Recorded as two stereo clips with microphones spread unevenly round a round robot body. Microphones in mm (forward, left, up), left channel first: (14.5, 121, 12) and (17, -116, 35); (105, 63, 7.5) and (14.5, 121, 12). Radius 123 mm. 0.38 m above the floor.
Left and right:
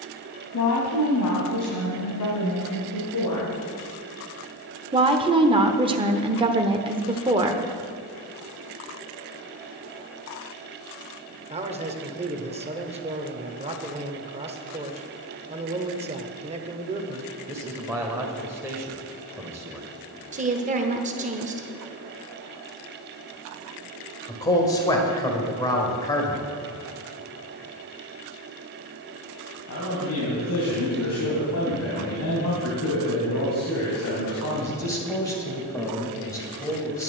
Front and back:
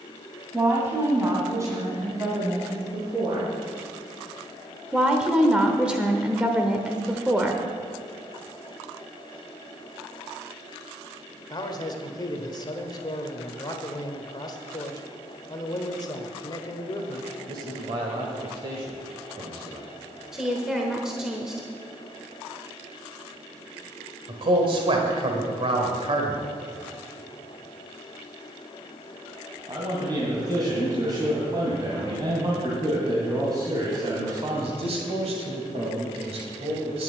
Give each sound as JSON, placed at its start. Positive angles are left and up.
{"t": 0.5, "sound": "a woman speaking", "azimuth_deg": 75, "distance_m": 2.0}
{"t": 4.9, "sound": "a woman speaking", "azimuth_deg": -140, "distance_m": 1.0}
{"t": 11.5, "sound": "a man speaking", "azimuth_deg": -35, "distance_m": 1.2}
{"t": 17.5, "sound": "a man speaking", "azimuth_deg": -170, "distance_m": 1.4}
{"t": 20.3, "sound": "a woman speaking", "azimuth_deg": -130, "distance_m": 1.0}
{"t": 24.3, "sound": "a man speaking", "azimuth_deg": 160, "distance_m": 1.6}
{"t": 29.7, "sound": "a man speaking", "azimuth_deg": 100, "distance_m": 3.0}
{"t": 34.6, "sound": "a man speaking", "azimuth_deg": 165, "distance_m": 2.5}